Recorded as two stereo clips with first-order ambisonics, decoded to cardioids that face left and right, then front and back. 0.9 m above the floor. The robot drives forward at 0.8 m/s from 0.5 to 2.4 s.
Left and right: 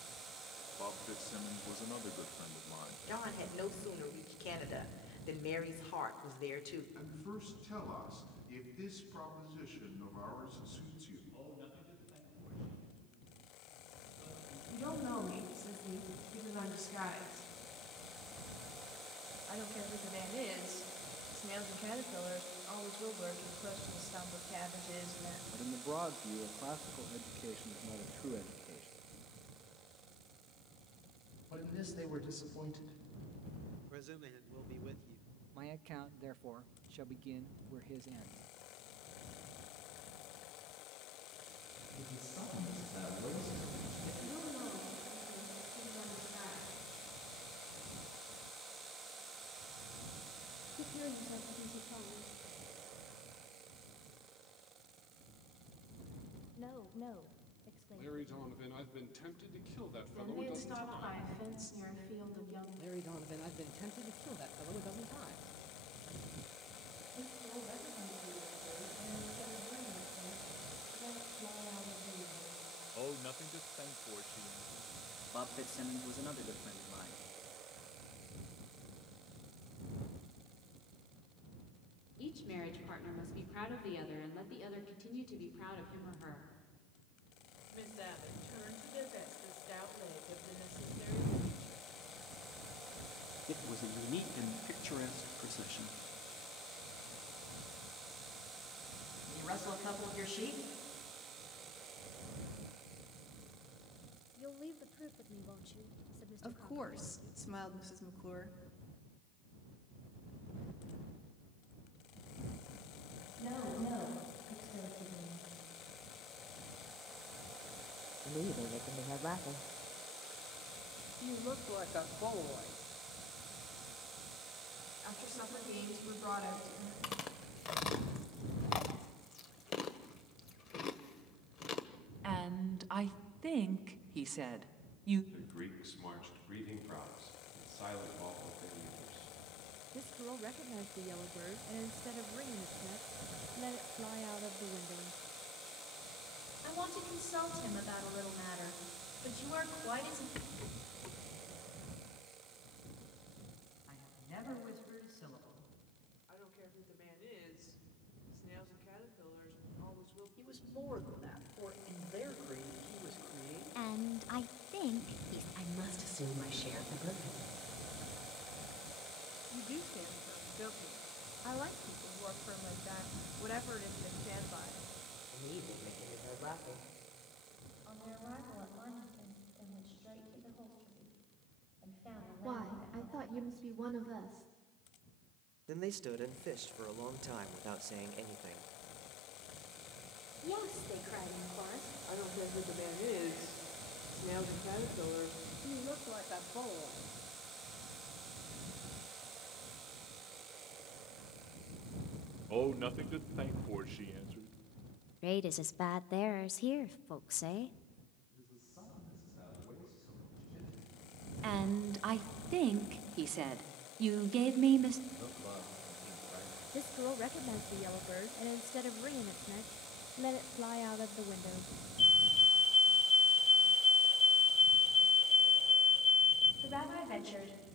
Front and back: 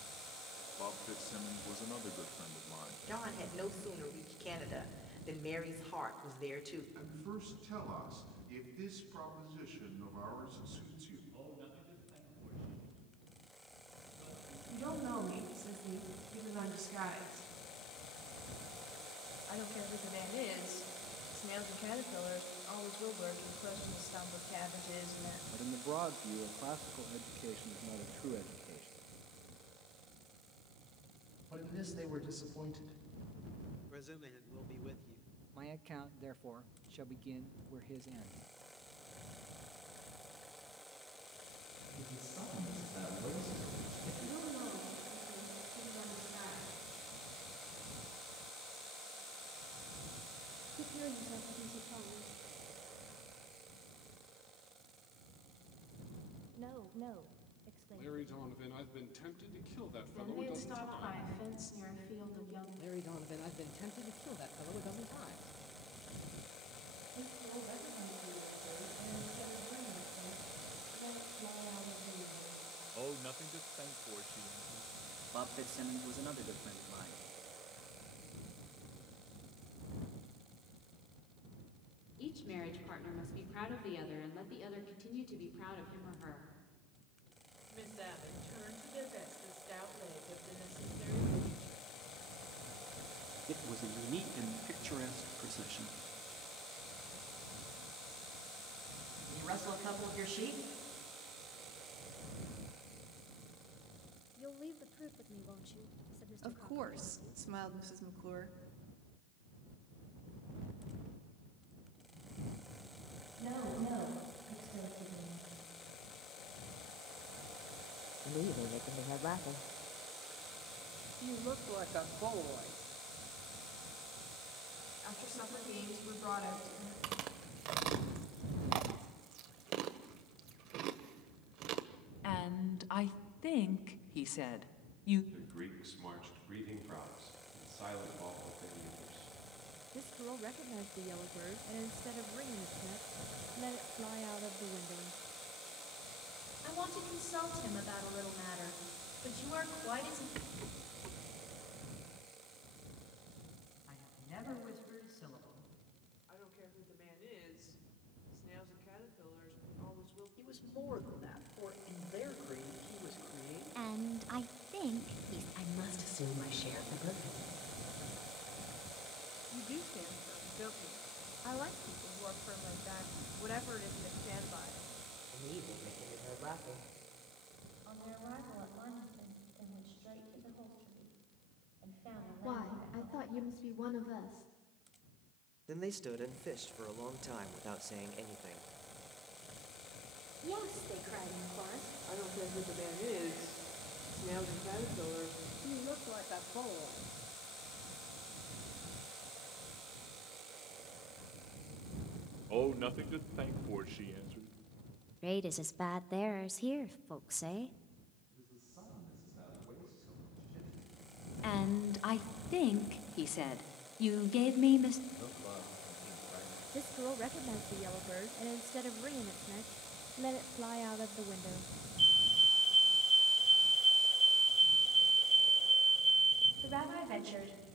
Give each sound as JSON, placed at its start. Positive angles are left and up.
{"t": 0.8, "sound": "a man speaking", "azimuth_deg": 30, "distance_m": 1.9}
{"t": 3.1, "sound": "a woman speaking", "azimuth_deg": 85, "distance_m": 3.5}
{"t": 7.0, "sound": "a man speaking", "azimuth_deg": 135, "distance_m": 8.5}
{"t": 11.3, "sound": "a man speaking", "azimuth_deg": 125, "distance_m": 9.5}
{"t": 14.7, "sound": "a woman speaking", "azimuth_deg": 130, "distance_m": 8.5}
{"t": 19.5, "sound": "a woman speaking", "azimuth_deg": 5, "distance_m": 4.5}
{"t": 25.5, "sound": "a man speaking", "azimuth_deg": -170, "distance_m": 1.2}
{"t": 31.5, "sound": "a man speaking", "azimuth_deg": 90, "distance_m": 7.0}
{"t": 33.9, "sound": "a man speaking", "azimuth_deg": -85, "distance_m": 1.0}
{"t": 35.5, "sound": "a man speaking", "azimuth_deg": -115, "distance_m": 0.6}
{"t": 41.9, "sound": "a man speaking", "azimuth_deg": 100, "distance_m": 8.0}
{"t": 44.2, "sound": "a woman speaking", "azimuth_deg": 150, "distance_m": 8.5}
{"t": 50.8, "sound": "a woman speaking", "azimuth_deg": 140, "distance_m": 2.5}
{"t": 56.6, "sound": "a woman speaking", "azimuth_deg": 150, "distance_m": 1.1}
{"t": 57.9, "sound": "a man speaking", "azimuth_deg": 40, "distance_m": 2.5}
{"t": 60.1, "sound": "a woman speaking", "azimuth_deg": 40, "distance_m": 8.5}
{"t": 62.8, "sound": "a man speaking", "azimuth_deg": 15, "distance_m": 1.2}
{"t": 67.2, "sound": "a woman speaking", "azimuth_deg": 175, "distance_m": 8.0}
{"t": 72.9, "sound": "a man speaking", "azimuth_deg": 110, "distance_m": 0.6}
{"t": 75.3, "sound": "a man speaking", "azimuth_deg": 150, "distance_m": 2.0}
{"t": 82.2, "sound": "a woman speaking", "azimuth_deg": 50, "distance_m": 3.5}
{"t": 87.7, "sound": "a woman speaking", "azimuth_deg": 105, "distance_m": 4.0}
{"t": 93.5, "sound": "a man speaking", "azimuth_deg": 120, "distance_m": 1.8}
{"t": 99.3, "sound": "a man speaking", "azimuth_deg": 140, "distance_m": 7.5}
{"t": 104.4, "sound": "a woman speaking", "azimuth_deg": 50, "distance_m": 0.9}
{"t": 106.4, "sound": "a woman speaking", "azimuth_deg": 165, "distance_m": 1.8}
{"t": 113.4, "sound": "a woman speaking", "azimuth_deg": 125, "distance_m": 9.0}
{"t": 118.2, "sound": "a woman speaking", "azimuth_deg": 5, "distance_m": 0.9}
{"t": 121.2, "sound": "a woman speaking", "azimuth_deg": 140, "distance_m": 1.9}
{"t": 125.0, "sound": "a woman speaking", "azimuth_deg": 35, "distance_m": 7.5}
{"t": 127.0, "sound": "chewing", "azimuth_deg": 145, "distance_m": 1.2}
{"t": 132.2, "sound": "a woman speaking", "azimuth_deg": -20, "distance_m": 1.4}
{"t": 135.3, "sound": "a man speaking", "azimuth_deg": 115, "distance_m": 8.0}
{"t": 139.9, "sound": "a woman speaking", "azimuth_deg": -140, "distance_m": 0.7}
{"t": 146.6, "sound": "a woman speaking", "azimuth_deg": 50, "distance_m": 5.0}
{"t": 150.3, "sound": "a rattle", "azimuth_deg": 145, "distance_m": 0.8}
{"t": 153.9, "sound": "a man speaking", "azimuth_deg": 50, "distance_m": 9.0}
{"t": 156.3, "sound": "a woman speaking", "azimuth_deg": 50, "distance_m": 4.0}
{"t": 160.4, "sound": "a man speaking", "azimuth_deg": 25, "distance_m": 5.0}
{"t": 163.8, "sound": "a woman speaking", "azimuth_deg": 110, "distance_m": 0.8}
{"t": 165.6, "sound": "a woman speaking", "azimuth_deg": 20, "distance_m": 4.0}
{"t": 169.5, "sound": "a woman speaking", "azimuth_deg": 45, "distance_m": 1.8}
{"t": 175.3, "sound": "a woman speaking", "azimuth_deg": 120, "distance_m": 4.0}
{"t": 177.8, "sound": "a woman speaking", "azimuth_deg": 170, "distance_m": 5.0}
{"t": 182.4, "sound": "a woman speaking", "azimuth_deg": -15, "distance_m": 2.0}
{"t": 185.7, "sound": "a man speaking", "azimuth_deg": -110, "distance_m": 1.1}
{"t": 190.4, "sound": "a woman speaking", "azimuth_deg": 115, "distance_m": 3.5}
{"t": 192.1, "sound": "a woman speaking", "azimuth_deg": 85, "distance_m": 2.5}
{"t": 195.6, "sound": "a woman speaking", "azimuth_deg": 30, "distance_m": 1.6}
{"t": 202.5, "sound": "a man speaking", "azimuth_deg": -145, "distance_m": 1.2}
{"t": 205.2, "sound": "a woman speaking", "azimuth_deg": 90, "distance_m": 0.6}
{"t": 208.3, "sound": "a man speaking", "azimuth_deg": 125, "distance_m": 8.0}
{"t": 211.4, "sound": "a woman speaking", "azimuth_deg": -45, "distance_m": 1.4}
{"t": 215.1, "sound": "a man speaking", "azimuth_deg": 35, "distance_m": 5.5}
{"t": 216.7, "sound": "a woman speaking", "azimuth_deg": 105, "distance_m": 1.0}
{"t": 222.0, "sound": "a fire alarm", "azimuth_deg": 95, "distance_m": 1.8}
{"t": 226.6, "sound": "a woman speaking", "azimuth_deg": 150, "distance_m": 6.5}